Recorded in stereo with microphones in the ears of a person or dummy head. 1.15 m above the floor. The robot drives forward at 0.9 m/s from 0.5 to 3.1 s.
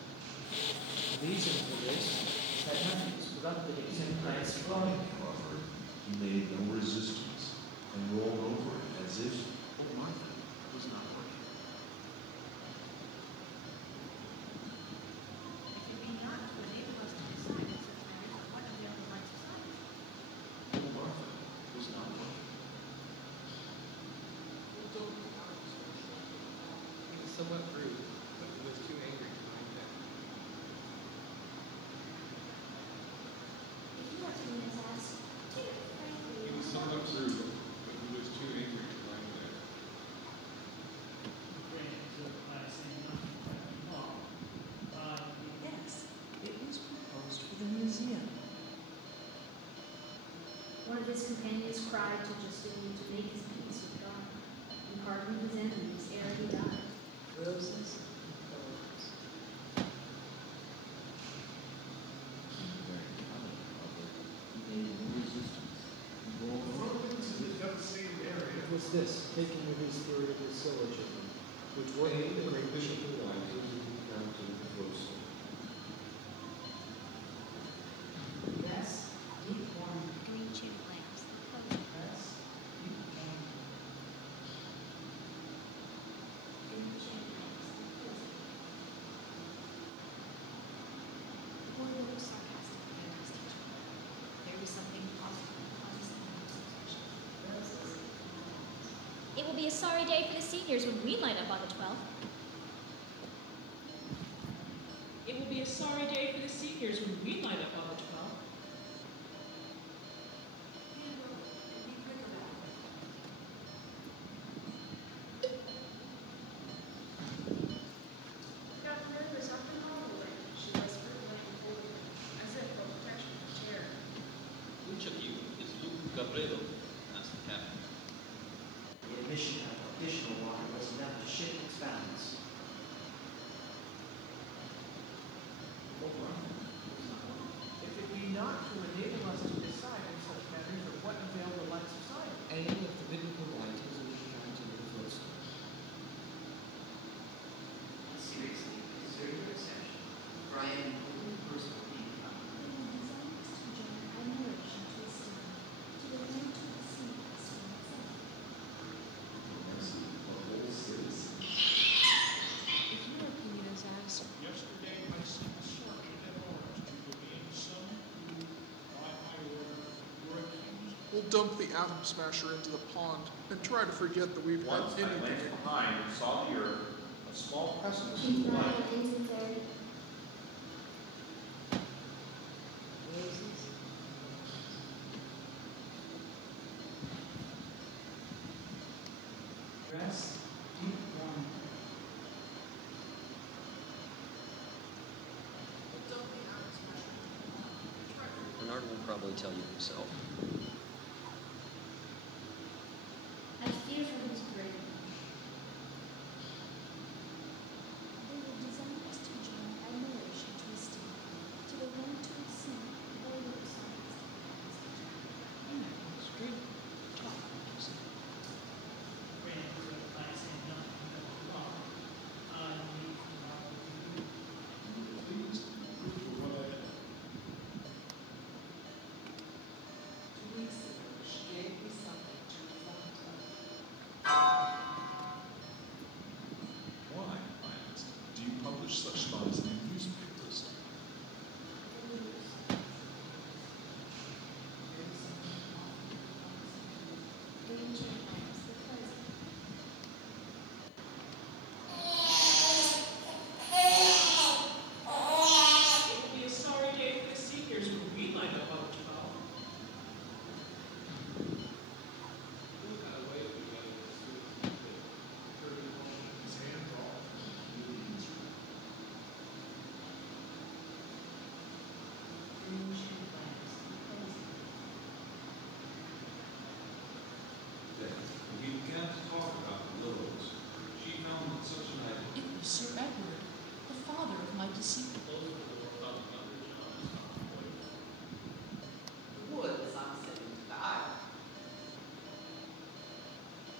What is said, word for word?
The reason for this is that nothing is productive except Christ's body. However, he made no resistance and rolled over as if Martha was not working. If you cannot enable us to decide in such matters, what are the other rights of science? Martha was not working. He was somewhat rude, but he was too angry to mind that. If you want to be his ass, take it frankly. He was somewhat rude, but he was too angry to mind that. Yes, it was proposed for the museum. One of his companions cried to Justinian to make his peace with God and pardon his enemies ere he died. Roses and flowers. Keep very common, however, he made no resistance. He rolled over to the same area. It was this, taken with his theory of his syllogism, which was the great bishop of life who down to the closer. Yes, deep one. Green tube lamps. Yes, deep one. Green tube lamps. The boy looked sarcastic at his teacher. There was something positive on his expression. Roses. It will be a sorry day for the seniors when we light up on the twelfth. It will be a sorry day for the seniors when we light up on the twelfth. Doctor Mary was up in the hallway. She whispered, laying forward, as if for protection from terror. Which of you is Luke Gabredo? Asked the captain. The admission of additional water was enough to shift its balance. If it be not to enable us to decide in such matters, of what avail the lights of science? Any of the biblical writings of the account of the first. Seriously, consider your exception. Brian and Holy personal income. I nourish and twist down to the land to the sea as for myself. Mercy, the whole citizen. If your opinion is asked, yesterday I sent a sergeant at arms to Levine, some who, by my order, were accused. We'll dump the atom smasher into the pond and try to forget that we've Once had anything. Once I glanced behind and saw the earth, a small precipice of light. Dress, deep one. Bernard will probably tell you himself. I fear for his brain. They will design us to join admiration twisting to the one to see all the science. It's great. Talk. Such thoughts in newspapers. It will be a sorry day for the seniors when we line up on the twelfth. Who had a way of being able to see his hands off? We began to talk about the Willows. She found that such an idea. It was Sir Edward, the father of my deceased. The wood is unsettled to die.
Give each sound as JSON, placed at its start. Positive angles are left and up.
{"t": 1.1, "sound": "a man speaking", "side_deg": 35, "distance_m": 0.7}
{"t": 3.9, "sound": "a man speaking", "side_deg": 5, "distance_m": 1.2}
{"t": 9.8, "sound": "a man speaking", "side_deg": 85, "distance_m": 1.0}
{"t": 15.7, "sound": "a woman speaking", "side_deg": 75, "distance_m": 1.3}
{"t": 20.7, "sound": "a man speaking", "side_deg": 35, "distance_m": 2.0}
{"t": 24.7, "sound": "a woman speaking", "side_deg": 30, "distance_m": 2.5}
{"t": 27.1, "sound": "a man speaking", "side_deg": -55, "distance_m": 0.9}
{"t": 34.0, "sound": "a woman speaking", "side_deg": 10, "distance_m": 3.0}
{"t": 36.4, "sound": "a man speaking", "side_deg": 40, "distance_m": 1.1}
{"t": 41.5, "sound": "a woman speaking", "side_deg": 30, "distance_m": 1.3}
{"t": 45.6, "sound": "a woman speaking", "side_deg": 10, "distance_m": 0.8}
{"t": 50.9, "sound": "a woman speaking", "side_deg": -45, "distance_m": 0.7}
{"t": 57.3, "sound": "a woman speaking", "side_deg": 25, "distance_m": 2.0}
{"t": 62.6, "sound": "a man speaking", "side_deg": 25, "distance_m": 0.5}
{"t": 66.6, "sound": "a man speaking", "side_deg": -10, "distance_m": 3.0}
{"t": 68.5, "sound": "a man speaking", "side_deg": -60, "distance_m": 0.8}
{"t": 72.0, "sound": "a man speaking", "side_deg": 15, "distance_m": 1.4}
{"t": 78.6, "sound": "a woman speaking", "side_deg": 20, "distance_m": 3.5}
{"t": 80.2, "sound": "a woman speaking", "side_deg": 80, "distance_m": 0.5}
{"t": 81.9, "sound": "a woman speaking", "side_deg": 5, "distance_m": 4.0}
{"t": 86.6, "sound": "a woman speaking", "side_deg": 40, "distance_m": 3.0}
{"t": 91.7, "sound": "a woman speaking", "side_deg": 80, "distance_m": 1.5}
{"t": 97.4, "sound": "a woman speaking", "side_deg": -40, "distance_m": 1.7}
{"t": 99.4, "sound": "a woman speaking", "side_deg": -30, "distance_m": 0.5}
{"t": 105.3, "sound": "a woman speaking", "side_deg": 35, "distance_m": 1.0}
{"t": 110.9, "sound": "a woman speaking", "side_deg": 55, "distance_m": 2.0}
{"t": 115.4, "sound": "a cowbell", "side_deg": -25, "distance_m": 0.7}
{"t": 118.8, "sound": "a woman speaking", "side_deg": 55, "distance_m": 1.2}
{"t": 124.8, "sound": "a man speaking", "side_deg": 10, "distance_m": 1.4}
{"t": 129.0, "sound": "a man speaking", "side_deg": 35, "distance_m": 2.5}
{"t": 136.0, "sound": "a man speaking", "side_deg": -30, "distance_m": 1.8}
{"t": 137.8, "sound": "a woman speaking", "side_deg": -25, "distance_m": 1.3}
{"t": 142.5, "sound": "a man speaking", "side_deg": -30, "distance_m": 1.0}
{"t": 148.1, "sound": "a man speaking", "side_deg": 45, "distance_m": 4.0}
{"t": 152.5, "sound": "a woman speaking", "side_deg": 25, "distance_m": 0.6}
{"t": 159.3, "sound": "a man speaking", "side_deg": 90, "distance_m": 1.7}
{"t": 161.4, "sound": "a bird", "side_deg": 40, "distance_m": 3.5}
{"t": 162.9, "sound": "a woman speaking", "side_deg": 60, "distance_m": 0.6}
{"t": 164.4, "sound": "a man speaking", "side_deg": 50, "distance_m": 1.8}
{"t": 171.1, "sound": "a woman speaking", "side_deg": -65, "distance_m": 0.5}
{"t": 174.6, "sound": "a man speaking", "side_deg": 25, "distance_m": 1.3}
{"t": 178.2, "sound": "a woman speaking", "side_deg": 25, "distance_m": 2.5}
{"t": 183.0, "sound": "a woman speaking", "side_deg": 25, "distance_m": 1.0}
{"t": 189.8, "sound": "a woman speaking", "side_deg": 65, "distance_m": 3.5}
{"t": 195.9, "sound": "a woman speaking", "side_deg": 60, "distance_m": 2.0}
{"t": 198.6, "sound": "a man speaking", "side_deg": 5, "distance_m": 0.5}
{"t": 203.6, "sound": "a woman speaking", "side_deg": 50, "distance_m": 3.0}
{"t": 208.2, "sound": "a woman speaking", "side_deg": -20, "distance_m": 0.8}
{"t": 213.1, "sound": "a woman speaking", "side_deg": 60, "distance_m": 1.5}
{"t": 215.7, "sound": "a woman speaking", "side_deg": 50, "distance_m": 1.1}
{"t": 219.2, "sound": "a woman speaking", "side_deg": 70, "distance_m": 4.0}
{"t": 224.8, "sound": "a man speaking", "side_deg": 80, "distance_m": 1.8}
{"t": 230.3, "sound": "a woman speaking", "side_deg": 45, "distance_m": 3.5}
{"t": 234.2, "sound": "a piano", "side_deg": 65, "distance_m": 1.1}
{"t": 237.1, "sound": "a man speaking", "side_deg": 5, "distance_m": 1.4}
{"t": 241.8, "sound": "a woman speaking", "side_deg": -25, "distance_m": 3.0}
{"t": 247.6, "sound": "a woman speaking", "side_deg": 20, "distance_m": 1.4}
{"t": 251.9, "sound": "a baby crying", "side_deg": 15, "distance_m": 4.0}
{"t": 256.1, "sound": "a woman speaking", "side_deg": 70, "distance_m": 2.5}
{"t": 262.8, "sound": "a man speaking", "side_deg": 40, "distance_m": 0.9}
{"t": 266.4, "sound": "a man speaking", "side_deg": 60, "distance_m": 3.5}
{"t": 272.5, "sound": "a woman speaking", "side_deg": 25, "distance_m": 3.5}
{"t": 278.0, "sound": "a man speaking", "side_deg": 65, "distance_m": 2.0}
{"t": 282.4, "sound": "a woman speaking", "side_deg": -20, "distance_m": 0.9}
{"t": 285.1, "sound": "a man speaking", "side_deg": 75, "distance_m": 3.5}
{"t": 289.4, "sound": "a woman speaking", "side_deg": 0, "distance_m": 2.5}